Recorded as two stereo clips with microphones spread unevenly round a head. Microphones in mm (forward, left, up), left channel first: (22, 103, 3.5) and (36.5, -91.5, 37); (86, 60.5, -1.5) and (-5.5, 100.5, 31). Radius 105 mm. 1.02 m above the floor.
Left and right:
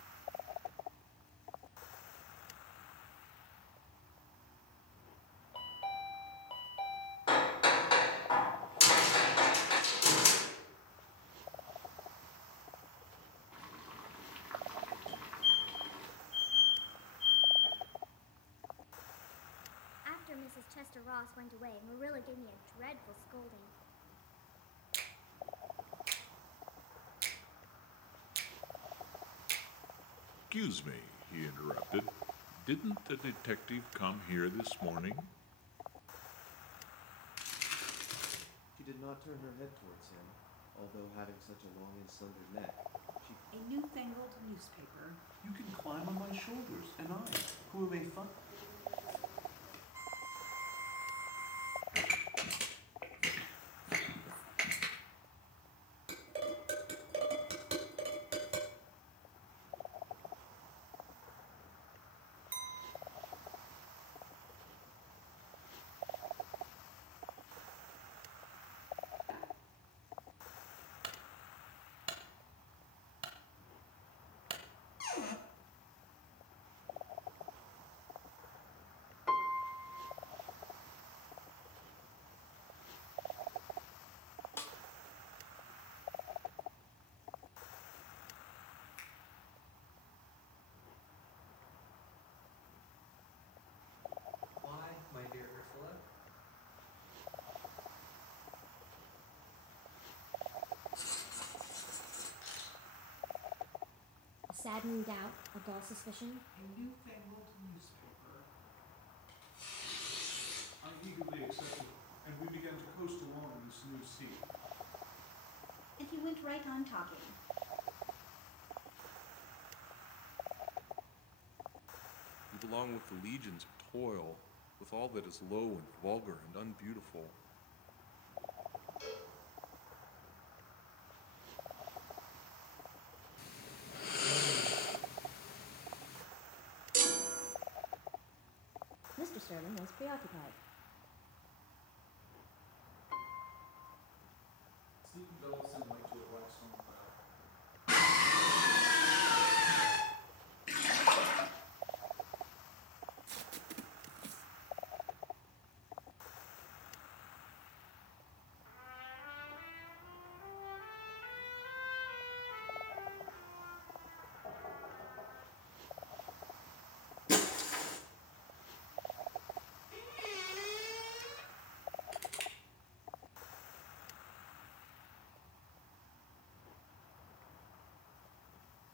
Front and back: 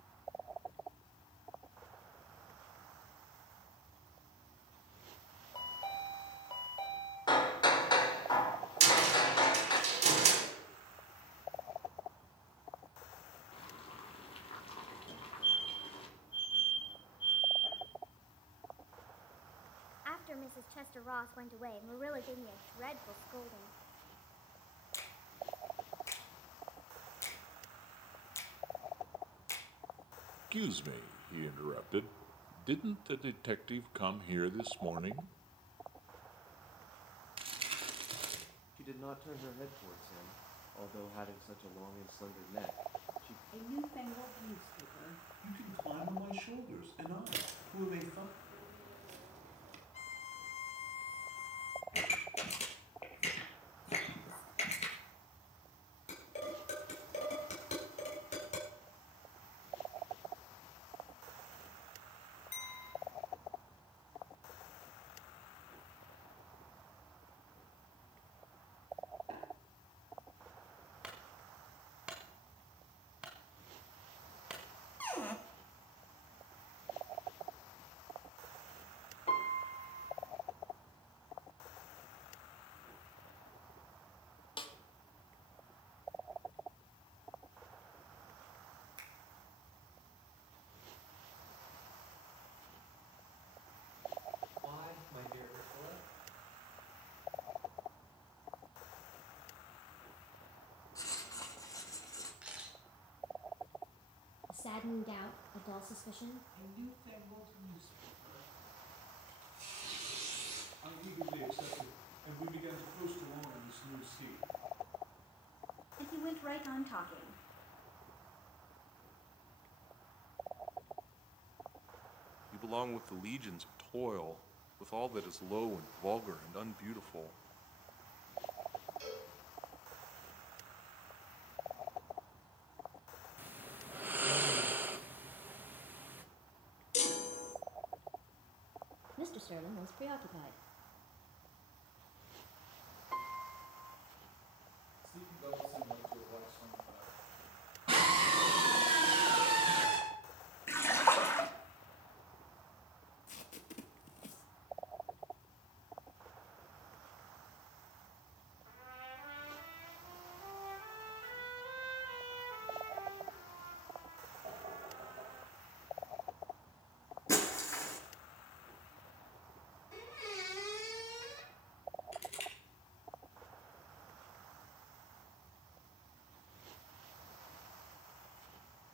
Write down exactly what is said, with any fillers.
After Missus Chester Ross went away, Marilla gave me a dreadful scolding. Excuse me, he interrupted. Didn't the detective come here this morning? She did not turn her head towards him, although having such a long and slender neck. She... A newfangled newspaper. You can climb on my shoulders, and I, who am a fun... Saddened doubt, a dull suspicion. A newfangled newspaper. I eagerly accepted, and we began to coast along in this new sea. And he went right on talking. You belong with the legions of toil, with all that is low and vulgar and unbeautiful. Mister Sterling was preoccupied. Sleeping devils seem like to have watched some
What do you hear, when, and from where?
5.5 s a chime: 30° left, 2 m
7.3 s hammering: 25° left, 2 m
8.8 s a cupboard door: 160° left, 3 m
13.5 s boiling: straight ahead, 2.5 m
15.1 s a fire alarm: 5° left, 4.5 m
20.1 s a woman speaking: 50° left, 1.1 m
24.9 s a finger snap: 50° right, 0.7 m
30.5 s a man speaking: 110° left, 0.7 m
37.4 s crumpling: 120° left, 1.6 m
38.8 s a man speaking: 50° left, 1.1 m
43.5 s a woman speaking: 75° right, 1.1 m
45.4 s a man speaking: straight behind, 2.5 m
47.3 s dishes clattering: 175° left, 1.3 m
49.9 s a violin: 20° right, 0.6 m
51.9 s a pop: straight ahead, 4 m
56.1 s dishes clattering: 25° right, 4 m
62.5 s a clink: 35° right, 2.5 m
69.3 s tapping: 140° left, 10 m
71.0 s a clunk: 135° right, 1.2 m
75.0 s a cupboard door: 50° left, 2.5 m
79.3 s a piano: 5° left, 2 m
84.6 s a snare drum: 15° left, 1.4 m
89.0 s a finger snap: 110° left, 4 m
94.6 s a man speaking: 145° left, 5 m
101.0 s writing: 25° left, 2 m
102.4 s a camera shutter: 75° left, 4 m
104.5 s a woman speaking: 15° right, 1.3 m
106.5 s a woman speaking: 120° left, 9.5 m
109.3 s tearing paper: 165° left, 6 m
110.8 s a man speaking: 125° left, 7.5 m
116.0 s a woman speaking: 40° left, 2.5 m
122.5 s a man speaking: 65° left, 0.8 m
129.0 s a cowbell: 160° left, 7.5 m
133.4 s snoring: 75° left, 1.4 m
136.9 s a chime: 35° right, 1.4 m
139.2 s a woman speaking: 145° left, 0.9 m
143.1 s a piano: 75° left, 0.9 m
145.0 s a man speaking: 125° left, 6.5 m
147.9 s a scream: 125° left, 10 m
150.7 s a splash: 45° left, 1.8 m
153.3 s tape being pulled: 50° right, 0.8 m
158.7 s a trumpet: 120° left, 5.5 m
164.4 s knocking: 150° left, 4.5 m
167.3 s breaking glass: 40° left, 5.5 m
169.9 s a squeak: 40° left, 6 m
172.1 s crushing: straight ahead, 3.5 m